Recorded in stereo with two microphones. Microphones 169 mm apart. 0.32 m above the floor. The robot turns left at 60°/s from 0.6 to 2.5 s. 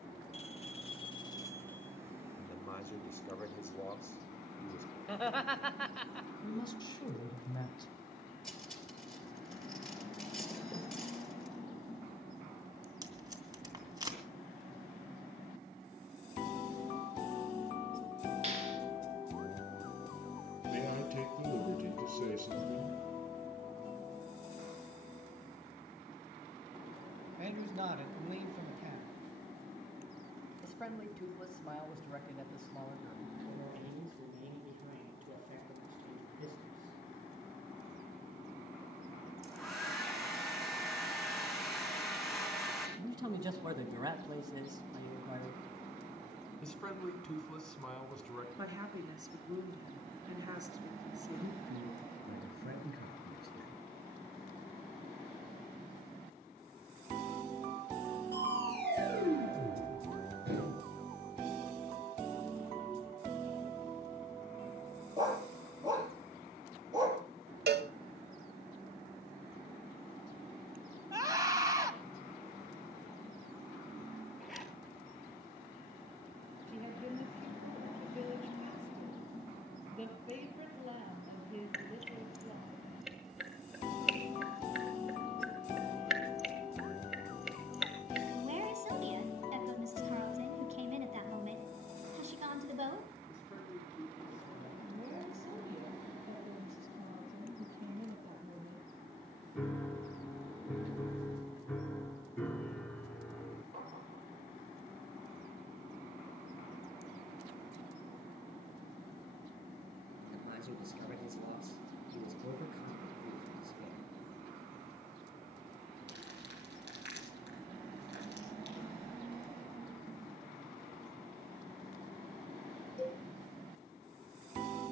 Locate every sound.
0.3 s a bell: 85° left, 0.7 m; by 2.0 s straight ahead, 0.7 m
2.4 s a man speaking: 10° left (ahead or behind), 1.5 m; by 5.0 s 15° left (ahead or behind), 1.5 m
5.1 s laughter: 5° left (ahead or behind), 1.5 m
6.4 s a woman speaking: 25° left (ahead or behind), 1.6 m
8.4 s cutlery clinking: 5° left (ahead or behind), 3.5 m
13.0 s tape being pulled: 20° right (ahead or behind), 2.5 m
18.4 s a clap: 40° right (ahead or behind), 5 m
20.7 s a man speaking: 55° right (ahead or behind), 3.5 m
27.4 s a man speaking: 45° right (ahead or behind), 2 m
30.6 s a man speaking: 5° left (ahead or behind), 1.6 m
33.4 s a man speaking: 50° right (ahead or behind), 4.5 m
39.4 s a hair dryer: centre (ahead or behind), 6.5 m
43.0 s a man speaking: 25° right (ahead or behind), 1.8 m
46.6 s a man speaking: 5° left (ahead or behind), 2.5 m
48.6 s a woman speaking: 25° right (ahead or behind), 3.5 m
51.4 s a man speaking: 70° right (ahead or behind), 4.5 m
58.3 s crushing: 75° right (ahead or behind), 5.5 m
65.2 s a dog barking: 25° right (ahead or behind), 3.5 m
67.7 s a cowbell: 75° right (ahead or behind), 0.6 m
71.1 s a scream: 20° right (ahead or behind), 2 m
74.4 s a zipper: centre (ahead or behind), 1.8 m
76.7 s a woman speaking: 40° right (ahead or behind), 5.5 m
81.7 s dripping: centre (ahead or behind), 2 m
88.3 s a woman speaking: 45° right (ahead or behind), 2.5 m
93.3 s a man speaking: 10° right (ahead or behind), 3.5 m
94.8 s a woman speaking: 65° right (ahead or behind), 9.5 m
99.5 s a piano: 10° left (ahead or behind), 1.6 m
103.7 s tapping: 35° right (ahead or behind), 9.5 m
110.2 s a man speaking: 65° right (ahead or behind), 3 m
116.1 s crumpling: 80° right, 6 m
123.0 s a cowbell: 10° left (ahead or behind), 3.5 m